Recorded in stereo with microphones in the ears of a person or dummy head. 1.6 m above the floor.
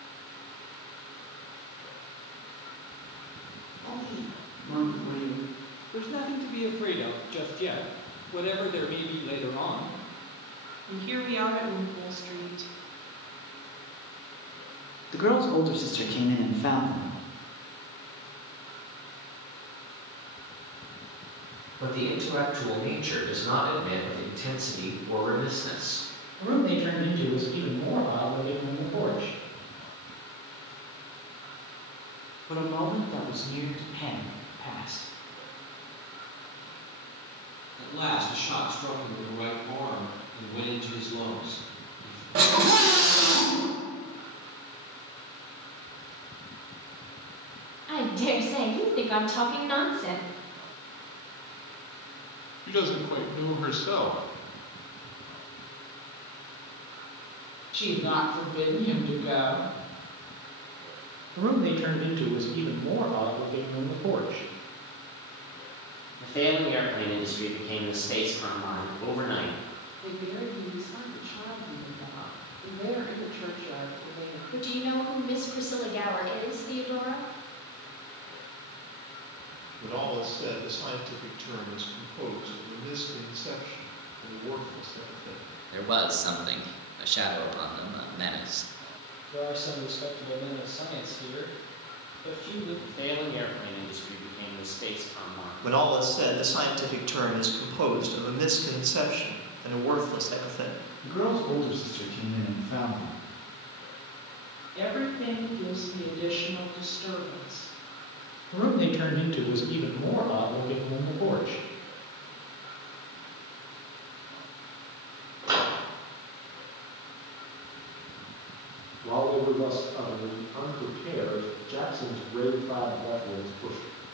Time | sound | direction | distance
3.8 | a woman speaking | 40° left (ahead or behind) | 1.1 m
5.9 | a man speaking | 40° left (ahead or behind) | 0.5 m
10.9 | a woman speaking | 60° right (ahead or behind) | 0.8 m
15.1 | a man speaking | 50° left (ahead or behind) | 0.6 m
21.8 | a man speaking | 40° right (ahead or behind) | 1.9 m
26.4 | a man speaking | 45° right (ahead or behind) | 1.7 m
32.5 | a man speaking | 30° left (ahead or behind) | 0.6 m
37.8 | a man speaking | 35° left (ahead or behind) | 1.9 m
42.4 | a scream | 50° right (ahead or behind) | 0.5 m
47.9 | a woman speaking | 5° left (ahead or behind) | 1.1 m
52.7 | a man speaking | 70° left (ahead or behind) | 0.6 m
57.7 | a woman speaking | 35° left (ahead or behind) | 1.4 m
61.4 | a man speaking | 50° right (ahead or behind) | 0.6 m
66.2 | a man speaking | 15° left (ahead or behind) | 0.6 m
70.0 | a woman speaking | 10° right (ahead or behind) | 0.9 m
74.5 | a woman speaking | 50° left (ahead or behind) | 1.1 m
79.8 | a man speaking | 30° right (ahead or behind) | 0.5 m
85.7 | a man speaking | 55° right (ahead or behind) | 0.6 m
89.3 | a man speaking | 30° left (ahead or behind) | 0.8 m
92.8 | a man speaking | 15° left (ahead or behind) | 0.7 m
95.6 | a man speaking | 75° right (ahead or behind) | 0.6 m
101.0 | a man speaking | 60° left (ahead or behind) | 0.9 m
104.8 | a woman speaking | 5° right (ahead or behind) | 1.3 m
108.5 | a man speaking | 65° left (ahead or behind) | 0.9 m
115.4 | a microwave | 15° right (ahead or behind) | 0.5 m
119.0 | a man speaking | 15° right (ahead or behind) | 1.9 m